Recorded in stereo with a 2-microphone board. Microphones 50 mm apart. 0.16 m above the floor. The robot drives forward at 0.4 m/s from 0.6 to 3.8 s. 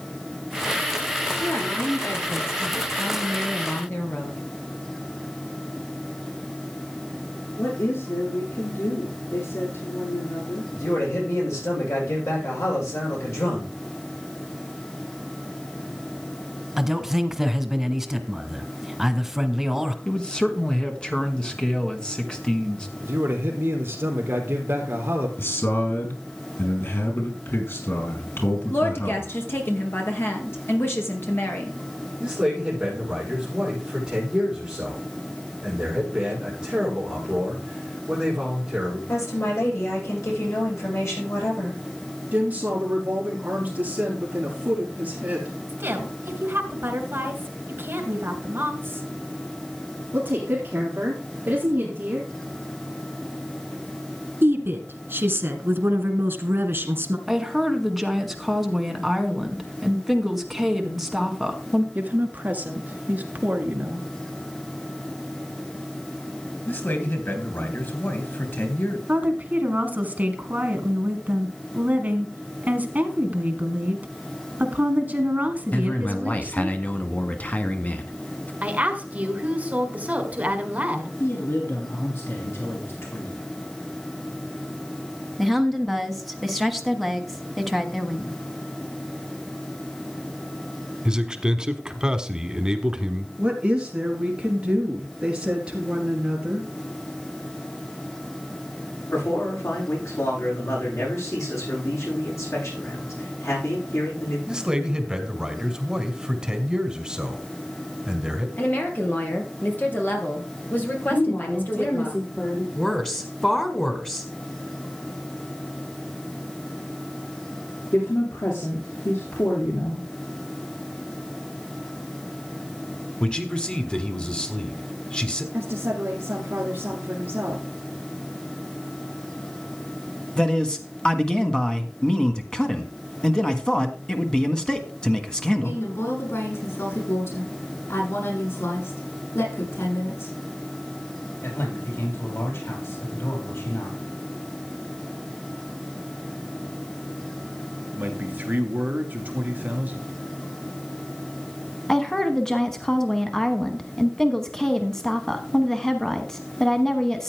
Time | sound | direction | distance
1.4 | a woman speaking | 60° left (ahead or behind) | 2.5 m
7.6 | a woman speaking | 60° left (ahead or behind) | 7 m
10.7 | a man speaking | 75° left (ahead or behind) | 8.5 m
16.8 | a man speaking | 10° right (ahead or behind) | 1.2 m
20.1 | a man speaking | 20° left (ahead or behind) | 1.9 m
23.0 | a man speaking | 50° right (ahead or behind) | 3.5 m
25.4 | a man speaking | 55° left (ahead or behind) | 4 m
28.7 | a woman speaking | 55° left (ahead or behind) | 2.5 m
32.2 | a man speaking | 10° right (ahead or behind) | 6.5 m
39.1 | a woman speaking | 70° left (ahead or behind) | 10 m
42.3 | a woman speaking | 30° right (ahead or behind) | 4 m
45.7 | a woman speaking | 50° right (ahead or behind) | 2.5 m
50.1 | a woman speaking | 40° right (ahead or behind) | 3.5 m
54.4 | a woman speaking | 50° right (ahead or behind) | 2 m
57.3 | a woman speaking | centre (ahead or behind) | 1.8 m
62.0 | a woman speaking | 35° right (ahead or behind) | 1.8 m
66.7 | a man speaking | 50° left (ahead or behind) | 3 m
69.1 | a woman speaking | 35° right (ahead or behind) | 1.8 m
75.7 | a man speaking | 30° left (ahead or behind) | 1.1 m
78.6 | a woman speaking | 30° right (ahead or behind) | 1.6 m
81.2 | a man speaking | 55° left (ahead or behind) | 2.5 m
85.4 | a woman speaking | centre (ahead or behind) | 1.3 m
91.0 | a man speaking | 15° right (ahead or behind) | 1.0 m
93.4 | a woman speaking | 20° right (ahead or behind) | 3.5 m
99.1 | a man speaking | 80° left | 8 m
104.5 | a man speaking | 15° right (ahead or behind) | 1.4 m
108.6 | a woman speaking | 40° left (ahead or behind) | 3 m
111.1 | a woman speaking | 40° left (ahead or behind) | 6 m
112.8 | a woman speaking | 15° left (ahead or behind) | 1.4 m
117.9 | a woman speaking | 65° left (ahead or behind) | 3 m
123.2 | a man speaking | 20° left (ahead or behind) | 1.4 m
125.5 | a woman speaking | 40° right (ahead or behind) | 2.5 m
130.4 | a man speaking | 15° left (ahead or behind) | 1.3 m
135.6 | a woman speaking | 60° left (ahead or behind) | 6.5 m
141.4 | a man speaking | 60° left (ahead or behind) | 5 m
147.9 | a man speaking | 35° right (ahead or behind) | 2 m
151.9 | a woman speaking | 10° left (ahead or behind) | 1.0 m